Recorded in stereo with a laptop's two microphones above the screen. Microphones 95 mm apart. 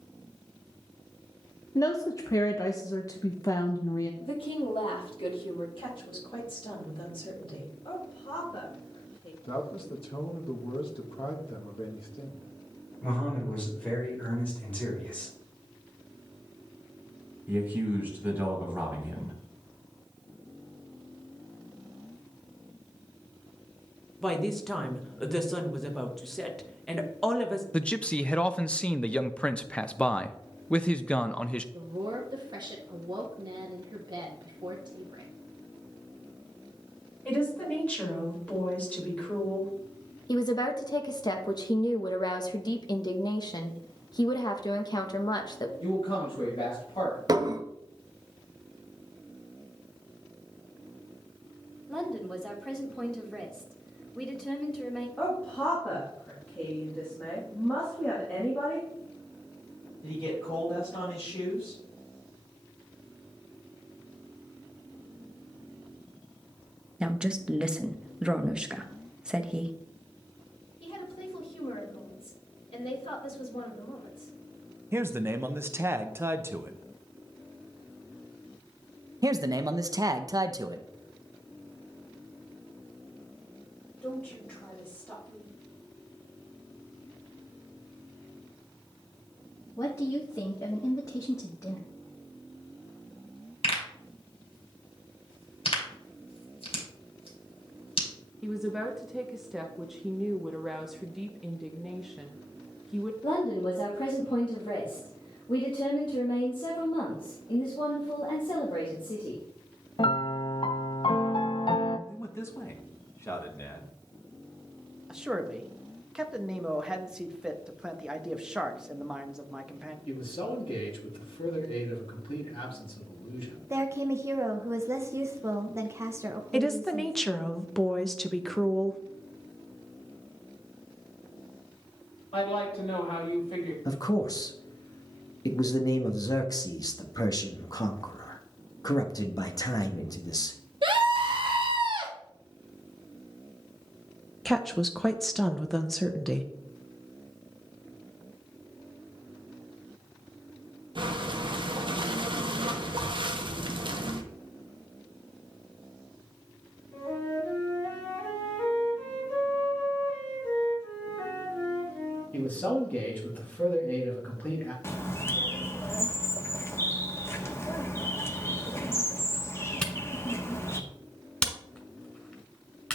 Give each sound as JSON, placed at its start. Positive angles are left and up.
{"t": 1.8, "sound": "a woman speaking", "side_deg": 35, "distance_m": 0.6}
{"t": 4.2, "sound": "a woman speaking", "side_deg": 70, "distance_m": 2.0}
{"t": 5.8, "sound": "a woman speaking", "side_deg": 60, "distance_m": 3.5}
{"t": 7.8, "sound": "a woman speaking", "side_deg": 55, "distance_m": 2.5}
{"t": 9.4, "sound": "a man speaking", "side_deg": 80, "distance_m": 2.0}
{"t": 13.0, "sound": "a man speaking", "side_deg": 15, "distance_m": 3.0}
{"t": 17.5, "sound": "a man speaking", "side_deg": -20, "distance_m": 2.5}
{"t": 24.2, "sound": "a woman speaking", "side_deg": 5, "distance_m": 1.0}
{"t": 27.7, "sound": "a man speaking", "side_deg": 10, "distance_m": 0.6}
{"t": 31.7, "sound": "a woman speaking", "side_deg": -50, "distance_m": 1.3}
{"t": 37.2, "sound": "a woman speaking", "side_deg": 15, "distance_m": 3.0}
{"t": 40.3, "sound": "a woman speaking", "side_deg": 45, "distance_m": 0.9}
{"t": 45.8, "sound": "a man speaking", "side_deg": 65, "distance_m": 4.0}
{"t": 47.3, "sound": "dishes clattering", "side_deg": -40, "distance_m": 0.6}
{"t": 51.9, "sound": "a woman speaking", "side_deg": 5, "distance_m": 1.5}
{"t": 55.2, "sound": "a woman speaking", "side_deg": 15, "distance_m": 1.6}
{"t": 60.0, "sound": "a man speaking", "side_deg": 35, "distance_m": 4.5}
{"t": 67.0, "sound": "a woman speaking", "side_deg": -10, "distance_m": 1.0}
{"t": 70.8, "sound": "a woman speaking", "side_deg": 75, "distance_m": 3.0}
{"t": 74.9, "sound": "a man speaking", "side_deg": -25, "distance_m": 0.6}
{"t": 79.2, "sound": "a man speaking", "side_deg": -40, "distance_m": 0.8}
{"t": 84.0, "sound": "a woman speaking", "side_deg": 20, "distance_m": 4.5}
{"t": 89.8, "sound": "a woman speaking", "side_deg": 35, "distance_m": 1.5}
{"t": 93.6, "sound": "a pop", "side_deg": 75, "distance_m": 3.0}
{"t": 98.4, "sound": "a woman speaking", "side_deg": -5, "distance_m": 0.6}
{"t": 103.2, "sound": "a woman speaking", "side_deg": 55, "distance_m": 1.3}
{"t": 110.0, "sound": "a piano", "side_deg": 60, "distance_m": 0.6}
{"t": 112.1, "sound": "a man speaking", "side_deg": 30, "distance_m": 1.3}
{"t": 115.1, "sound": "a man speaking", "side_deg": -10, "distance_m": 0.7}
{"t": 120.1, "sound": "a man speaking", "side_deg": 70, "distance_m": 2.5}
{"t": 123.7, "sound": "a woman speaking", "side_deg": -30, "distance_m": 0.8}
{"t": 126.5, "sound": "a woman speaking", "side_deg": 5, "distance_m": 0.6}
{"t": 132.3, "sound": "a woman speaking", "side_deg": 80, "distance_m": 3.5}
{"t": 133.8, "sound": "a man speaking", "side_deg": 40, "distance_m": 0.9}
{"t": 140.8, "sound": "a scream", "side_deg": -60, "distance_m": 1.4}
{"t": 144.4, "sound": "a woman speaking", "side_deg": 0, "distance_m": 0.7}
{"t": 150.9, "sound": "breathing", "side_deg": -55, "distance_m": 0.8}
{"t": 156.9, "sound": "a flute", "side_deg": 25, "distance_m": 2.5}
{"t": 162.3, "sound": "a man speaking", "side_deg": 20, "distance_m": 1.6}
{"t": 164.8, "sound": "a bird", "side_deg": 25, "distance_m": 1.1}
{"t": 169.8, "sound": "a camera shutter", "side_deg": 10, "distance_m": 1.9}